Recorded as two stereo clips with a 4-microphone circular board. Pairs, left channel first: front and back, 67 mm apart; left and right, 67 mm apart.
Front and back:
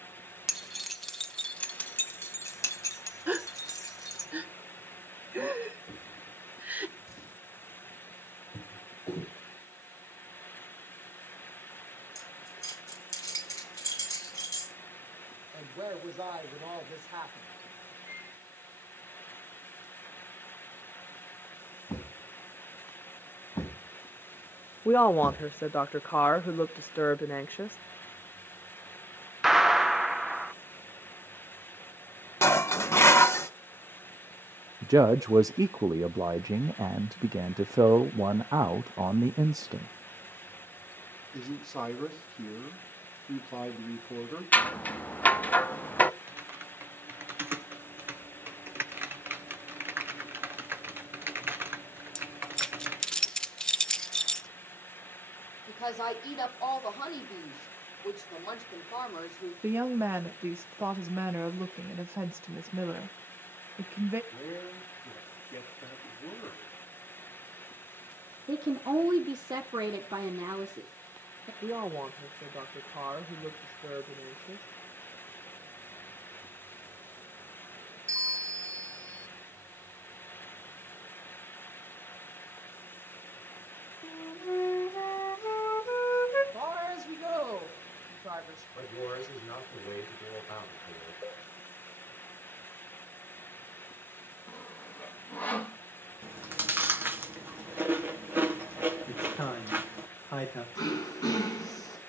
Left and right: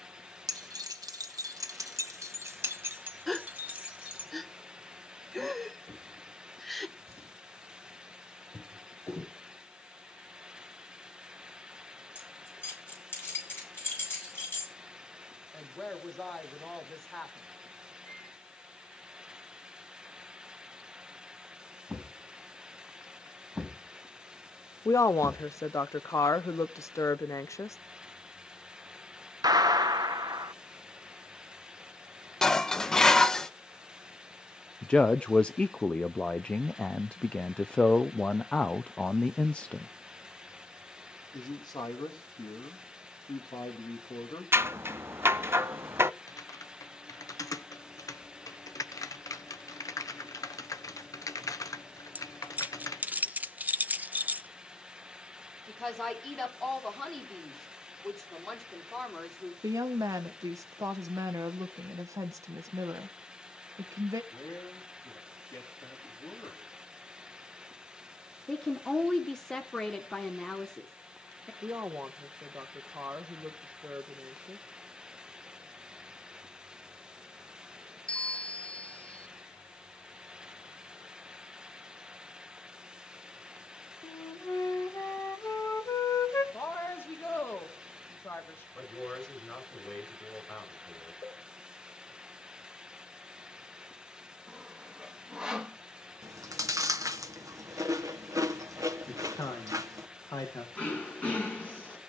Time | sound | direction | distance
0.5 | keys jangling | 100° right | 1.8 m
3.3 | a gasp | straight behind | 0.7 m
5.9 | a drawer | 45° left | 8 m
12.2 | keys jangling | 30° left | 10 m
15.5 | a woman speaking | 175° left | 1.9 m
18.1 | a microwave | 140° left | 3 m
21.9 | a thud | straight ahead | 3.5 m
24.9 | a woman speaking | 55° left | 0.5 m
29.4 | a gunshot | 95° right | 1.1 m
32.4 | dishes clattering | 10° left | 0.8 m
34.8 | a man speaking | 160° left | 0.6 m
41.3 | a man speaking | 85° left | 2.5 m
44.5 | scissors | 55° right | 0.6 m
46.3 | typing on a keyboard | 125° left | 1.2 m
52.1 | keys jangling | 65° right | 0.5 m
55.7 | a woman speaking | 5° left | 5 m
59.6 | a woman speaking | 125° right | 1.0 m
64.3 | a man speaking | 45° left | 4 m
68.5 | a woman speaking | 170° left | 1.6 m
71.6 | a woman speaking | 150° right | 1.1 m
78.1 | a bell | 160° left | 0.7 m
84.0 | a flute | 45° left | 2 m
86.5 | a woman speaking | 150° left | 2.0 m
88.8 | a man speaking | 10° left | 9.5 m
91.2 | a cowbell | 110° left | 3 m
94.5 | sawing | 25° right | 1.0 m
96.2 | chewing | 120° right | 1.0 m
99.1 | a man speaking | 45° left | 2.5 m
100.8 | throat clearing | 20° left | 6 m